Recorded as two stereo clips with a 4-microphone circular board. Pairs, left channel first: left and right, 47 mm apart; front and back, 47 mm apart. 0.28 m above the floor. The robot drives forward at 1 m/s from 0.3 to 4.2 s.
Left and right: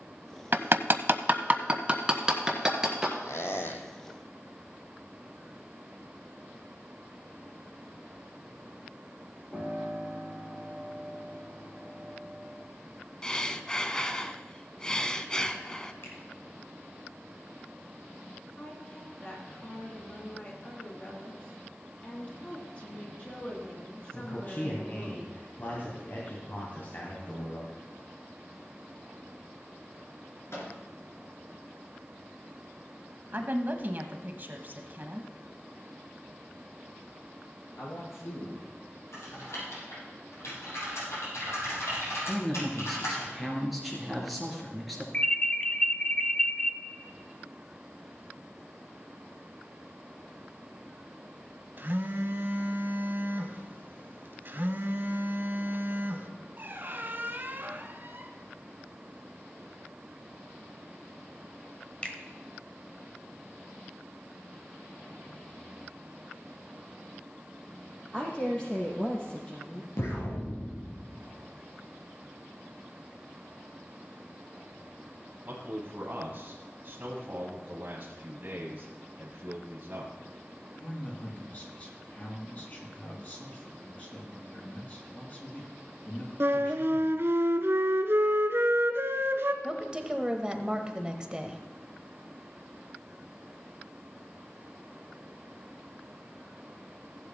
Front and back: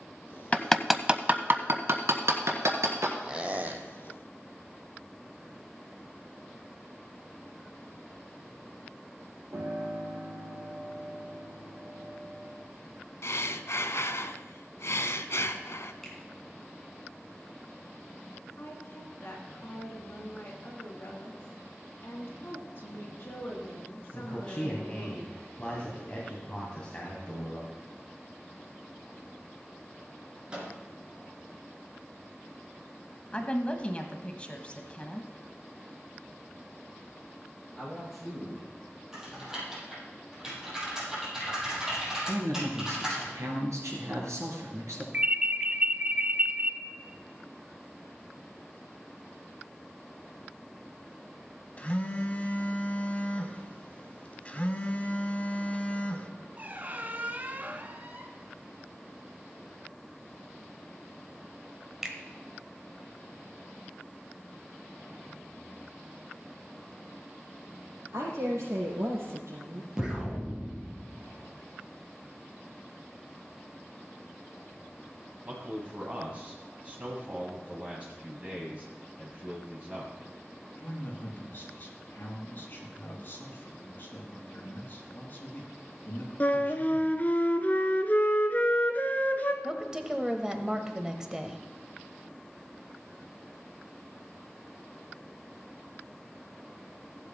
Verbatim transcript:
Colchian A lies at the edge of Pontus and of the world. I've been looking at the pictures, said Kenneth. I want food. All living beasts with parents should have sulfur mixed up. I dare say it was, said Johnny. Luckily for us, snowfall of the last few days had filled these up. When the living beasts with parents should have sulfur mixed up with their nest once a week. No particular event marked the next day.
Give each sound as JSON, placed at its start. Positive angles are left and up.
{"t": 0.5, "sound": "hammering", "azimuth_deg": -55, "distance_m": 0.7}
{"t": 3.2, "sound": "a squeak", "azimuth_deg": 105, "distance_m": 1.1}
{"t": 9.5, "sound": "a piano", "azimuth_deg": 170, "distance_m": 4.5}
{"t": 13.2, "sound": "breathing", "azimuth_deg": 15, "distance_m": 0.7}
{"t": 16.0, "sound": "a finger snap", "azimuth_deg": 80, "distance_m": 2.5}
{"t": 18.6, "sound": "a woman speaking", "azimuth_deg": 35, "distance_m": 3.5}
{"t": 24.1, "sound": "a man speaking", "azimuth_deg": 60, "distance_m": 2.5}
{"t": 30.5, "sound": "a microwave", "azimuth_deg": 110, "distance_m": 4.0}
{"t": 33.3, "sound": "a woman speaking", "azimuth_deg": -60, "distance_m": 1.3}
{"t": 37.8, "sound": "a man speaking", "azimuth_deg": 80, "distance_m": 6.0}
{"t": 39.1, "sound": "typing on a keyboard", "azimuth_deg": 95, "distance_m": 6.0}
{"t": 42.3, "sound": "a man speaking", "azimuth_deg": 180, "distance_m": 3.5}
{"t": 45.1, "sound": "an alarm", "azimuth_deg": 140, "distance_m": 0.8}
{"t": 51.8, "sound": "a phone buzzing", "azimuth_deg": -60, "distance_m": 1.1}
{"t": 56.6, "sound": "a squeak", "azimuth_deg": -130, "distance_m": 0.8}
{"t": 62.0, "sound": "a finger snap", "azimuth_deg": 105, "distance_m": 1.3}
{"t": 68.1, "sound": "a woman speaking", "azimuth_deg": 160, "distance_m": 5.5}
{"t": 70.0, "sound": "an explosion", "azimuth_deg": 100, "distance_m": 3.5}
{"t": 75.5, "sound": "a man speaking", "azimuth_deg": -130, "distance_m": 1.6}
{"t": 80.8, "sound": "a man speaking", "azimuth_deg": 45, "distance_m": 3.5}
{"t": 86.4, "sound": "a flute", "azimuth_deg": -60, "distance_m": 0.8}
{"t": 89.6, "sound": "a woman speaking", "azimuth_deg": -130, "distance_m": 1.0}